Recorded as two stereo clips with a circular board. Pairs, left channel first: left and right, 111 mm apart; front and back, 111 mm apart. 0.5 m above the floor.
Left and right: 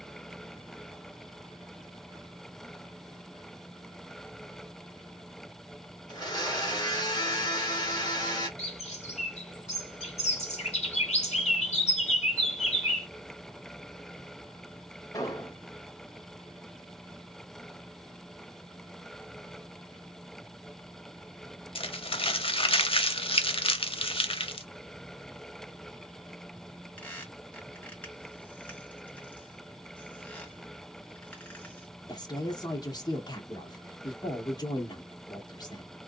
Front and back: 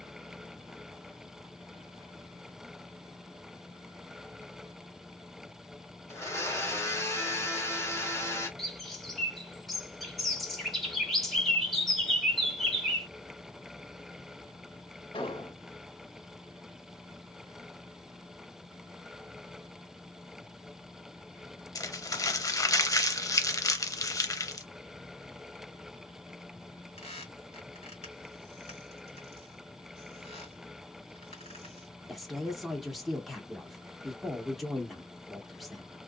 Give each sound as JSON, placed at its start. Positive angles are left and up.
{"t": 6.1, "sound": "a blender", "azimuth_deg": 55, "distance_m": 1.7}
{"t": 8.6, "sound": "a bird", "azimuth_deg": 90, "distance_m": 1.0}
{"t": 15.1, "sound": "an explosion", "azimuth_deg": 35, "distance_m": 0.8}
{"t": 21.8, "sound": "crumpling", "azimuth_deg": 55, "distance_m": 0.5}
{"t": 27.0, "sound": "a squeak", "azimuth_deg": 15, "distance_m": 1.2}
{"t": 32.1, "sound": "a man speaking", "azimuth_deg": 90, "distance_m": 0.8}